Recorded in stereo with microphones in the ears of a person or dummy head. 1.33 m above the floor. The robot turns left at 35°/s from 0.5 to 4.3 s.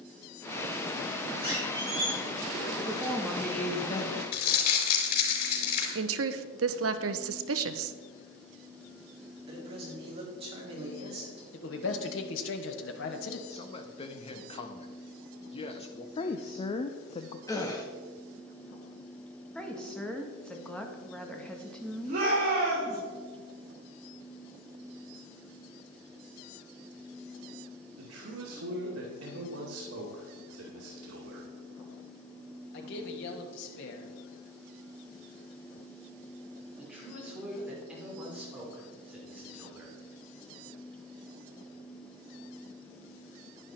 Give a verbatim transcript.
In truth, this laughter is suspicious. But at present, he looked charmingly innocent. It will be best to take these strangers to the private citizen. So let Benningham come. Yes. Pray, sir, said Gluck. Pray, sir, said Gluck, rather hesitantly. Lads! The truest word that ever was spoken, said Missus Dover. I gave a yell of despair. The truest word that ever was spoken, said Missus Dover.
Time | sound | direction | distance
1.4 | a squeak | 155° right | 3.5 m
2.8 | a woman speaking | 170° right | 1.6 m
4.3 | crumpling | 55° left (ahead or behind) | 4.5 m
6.0 | a woman speaking | 65° right (ahead or behind) | 0.9 m
9.5 | a man speaking | 25° right (ahead or behind) | 3.5 m
11.5 | a man speaking | 70° left (ahead or behind) | 1.7 m
13.5 | a man speaking | 40° left (ahead or behind) | 1.2 m
16.2 | a woman speaking | 40° left (ahead or behind) | 0.6 m
17.5 | a gasp | 25° left (ahead or behind) | 1.4 m
19.6 | a woman speaking | 15° left (ahead or behind) | 1.5 m
22.1 | a shout | 45° right (ahead or behind) | 3 m
28.0 | a man speaking | 80° right | 2 m
32.7 | a man speaking | 65° left (ahead or behind) | 2 m
36.8 | a man speaking | centre (ahead or behind) | 3.5 m